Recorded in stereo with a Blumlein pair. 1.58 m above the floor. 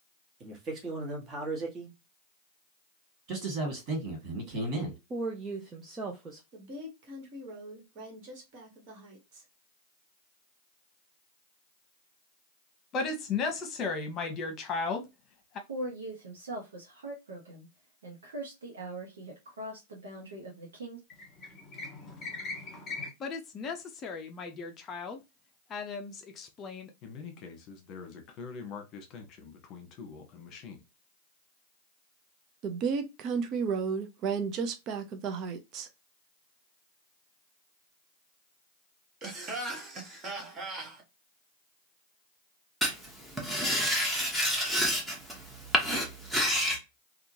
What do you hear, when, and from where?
0.4 s a man speaking: 30° right, 1.4 m
3.3 s a man speaking: 40° right, 2 m
5.1 s a woman speaking: 20° right, 0.5 m
6.5 s a woman speaking: 45° right, 1.6 m
12.9 s a woman speaking: 25° left, 1.1 m
15.7 s a woman speaking: 65° right, 0.8 m
21.1 s a squeak: 20° left, 1.5 m
23.2 s a woman speaking: 25° left, 0.5 m
27.0 s a man speaking: 35° left, 1.0 m
32.6 s a woman speaking: 35° right, 0.6 m
39.2 s laughter: 25° right, 1.3 m
42.8 s writing: 5° right, 1.1 m